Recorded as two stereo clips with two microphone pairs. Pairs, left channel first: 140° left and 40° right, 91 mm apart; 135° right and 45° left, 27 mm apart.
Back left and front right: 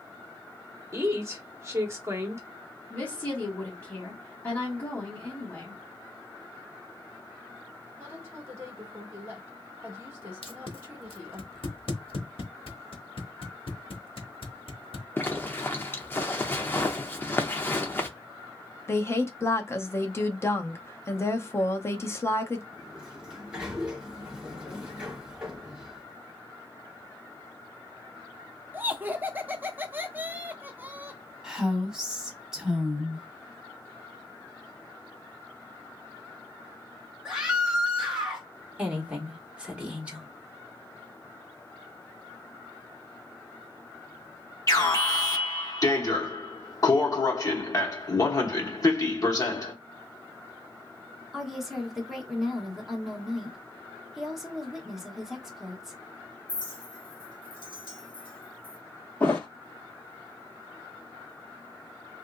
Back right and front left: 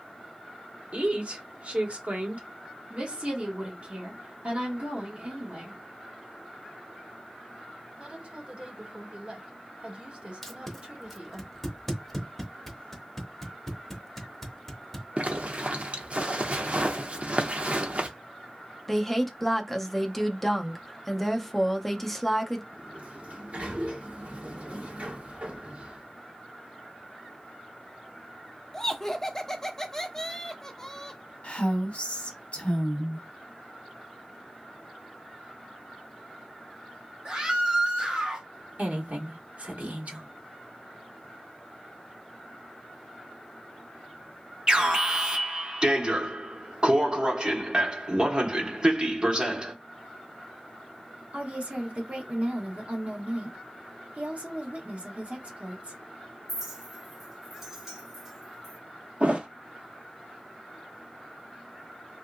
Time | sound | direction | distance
0.9 | a woman speaking | 20° left | 1.1 m
2.9 | a woman speaking | 80° left | 1.4 m
8.0 | a woman speaking | 20° left | 1.4 m
10.4 | tape being pulled | 140° left | 0.8 m
15.2 | a zipper | 75° left | 0.6 m
18.9 | a woman speaking | 150° left | 0.6 m
22.7 | a sliding door | 40° left | 1.4 m
28.7 | laughter | 85° right | 0.5 m
31.4 | a woman speaking | 120° right | 0.8 m
37.2 | a scream | 35° left | 1.2 m
38.8 | a woman speaking | 35° left | 1.4 m
44.7 | an alarm | 95° left | 1.1 m
51.3 | a woman speaking | 50° left | 1.3 m
56.5 | a clink | 115° left | 1.0 m
59.2 | a thud | 75° left | 1.5 m